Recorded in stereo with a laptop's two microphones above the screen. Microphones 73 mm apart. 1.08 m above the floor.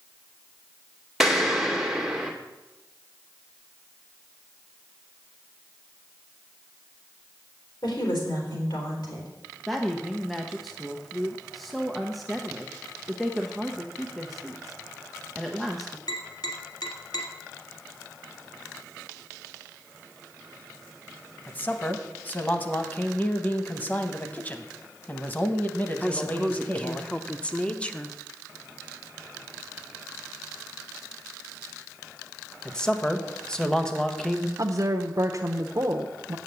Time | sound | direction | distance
1.2 | an explosion | centre (ahead or behind) | 1.9 m
7.8 | a woman speaking | 80° left | 3.5 m
9.7 | a woman speaking | centre (ahead or behind) | 0.9 m
16.1 | tapping | 70° left (ahead or behind) | 2.5 m
21.5 | a man speaking | 25° left (ahead or behind) | 0.9 m
26.0 | a woman speaking | 15° left (ahead or behind) | 0.7 m
32.6 | a man speaking | 10° left (ahead or behind) | 1.3 m
34.6 | a woman speaking | 45° right (ahead or behind) | 0.7 m